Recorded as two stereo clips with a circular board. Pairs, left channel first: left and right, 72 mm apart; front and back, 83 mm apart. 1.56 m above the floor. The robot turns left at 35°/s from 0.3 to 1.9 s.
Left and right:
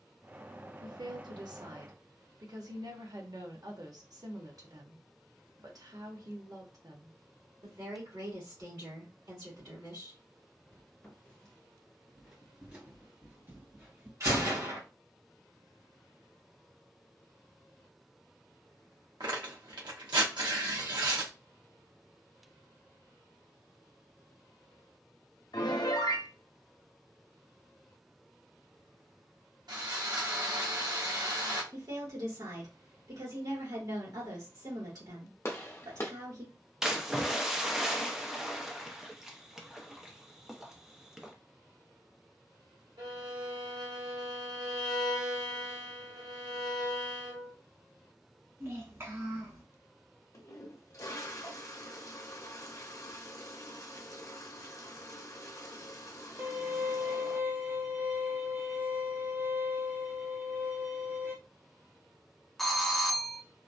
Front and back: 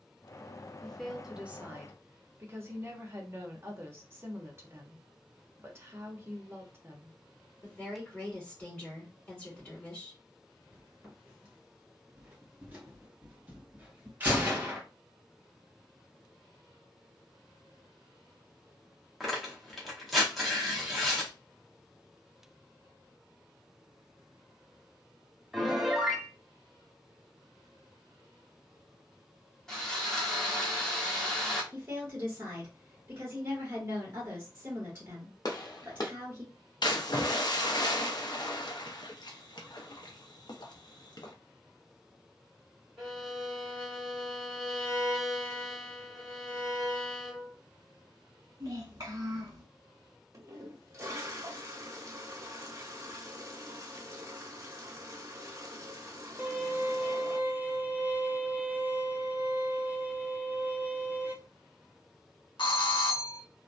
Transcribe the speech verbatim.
He failed to decide, because he never had known others similar to them. But how he loved them! "The very greatest danger," answered the dervish. He failed to decide, because he never had known others similar to them. But how he... Mecca.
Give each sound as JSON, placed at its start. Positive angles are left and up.
{"t": 0.8, "sound": "a woman speaking", "azimuth_deg": -85, "distance_m": 0.8}
{"t": 7.6, "sound": "a woman speaking", "azimuth_deg": -70, "distance_m": 1.9}
{"t": 10.7, "sound": "footsteps", "azimuth_deg": 115, "distance_m": 1.6}
{"t": 14.2, "sound": "a gunshot", "azimuth_deg": -120, "distance_m": 1.3}
{"t": 19.2, "sound": "tearing paper", "azimuth_deg": -90, "distance_m": 1.0}
{"t": 25.5, "sound": "a piano", "azimuth_deg": 90, "distance_m": 0.6}
{"t": 29.7, "sound": "sawing", "azimuth_deg": -85, "distance_m": 0.9}
{"t": 31.7, "sound": "a woman speaking", "azimuth_deg": -120, "distance_m": 1.9}
{"t": 35.5, "sound": "a gunshot", "azimuth_deg": 35, "distance_m": 0.6}
{"t": 36.8, "sound": "a splash", "azimuth_deg": -10, "distance_m": 0.6}
{"t": 43.0, "sound": "a violin", "azimuth_deg": -90, "distance_m": 1.8}
{"t": 48.6, "sound": "a child speaking", "azimuth_deg": -135, "distance_m": 1.2}
{"t": 50.3, "sound": "a toilet flushing", "azimuth_deg": 125, "distance_m": 0.6}
{"t": 56.4, "sound": "a violin", "azimuth_deg": -125, "distance_m": 0.7}
{"t": 62.6, "sound": "a doorbell", "azimuth_deg": 0, "distance_m": 0.7}